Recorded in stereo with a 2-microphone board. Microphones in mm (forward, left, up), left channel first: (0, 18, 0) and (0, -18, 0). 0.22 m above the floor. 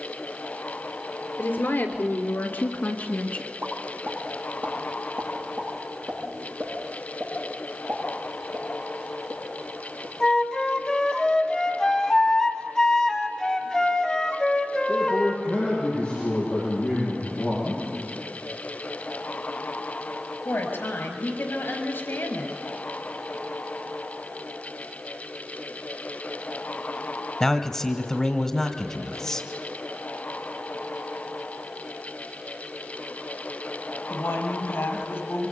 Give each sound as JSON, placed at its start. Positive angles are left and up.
{"t": 1.4, "sound": "a woman speaking", "side_deg": 70, "distance_m": 3.0}
{"t": 3.6, "sound": "a pop", "side_deg": -45, "distance_m": 9.5}
{"t": 10.2, "sound": "a flute", "side_deg": 20, "distance_m": 1.5}
{"t": 14.9, "sound": "a man speaking", "side_deg": 30, "distance_m": 7.5}
{"t": 20.4, "sound": "a woman speaking", "side_deg": 70, "distance_m": 4.5}
{"t": 27.4, "sound": "a man speaking", "side_deg": 15, "distance_m": 1.2}
{"t": 34.1, "sound": "a woman speaking", "side_deg": 80, "distance_m": 4.5}